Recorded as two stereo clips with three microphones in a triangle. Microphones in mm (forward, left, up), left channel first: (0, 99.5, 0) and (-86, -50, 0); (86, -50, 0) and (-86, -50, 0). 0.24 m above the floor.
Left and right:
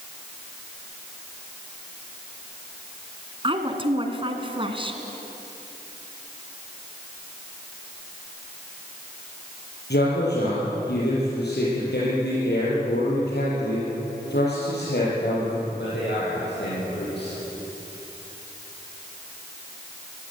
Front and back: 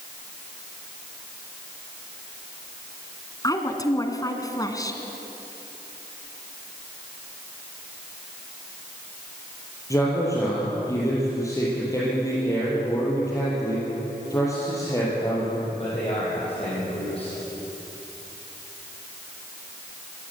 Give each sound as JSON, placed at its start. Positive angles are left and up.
{"t": 3.4, "sound": "a woman speaking", "azimuth_deg": -65, "distance_m": 2.5}
{"t": 9.9, "sound": "a man speaking", "azimuth_deg": 70, "distance_m": 6.0}
{"t": 15.7, "sound": "a man speaking", "azimuth_deg": 55, "distance_m": 9.0}